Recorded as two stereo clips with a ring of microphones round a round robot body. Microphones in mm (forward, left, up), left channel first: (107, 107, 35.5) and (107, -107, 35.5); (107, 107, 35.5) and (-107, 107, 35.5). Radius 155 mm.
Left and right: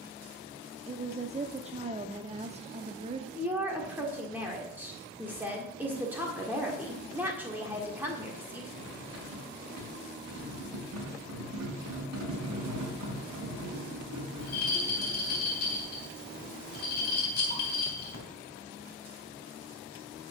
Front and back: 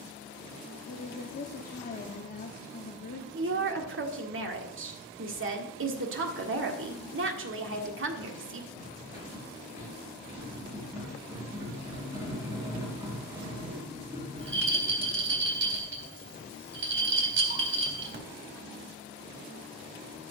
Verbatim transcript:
It is as if a child had asked on the verge. Your approaching marriage, he said, is the talk of Araby. Naturally, I had to come here to see you.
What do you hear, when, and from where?
0.9 s a woman speaking: 35° right, 0.9 m
3.3 s a woman speaking: 170° right, 1.6 m
8.7 s cutlery clinking: 100° right, 3.5 m
14.4 s a rattle: 150° left, 4 m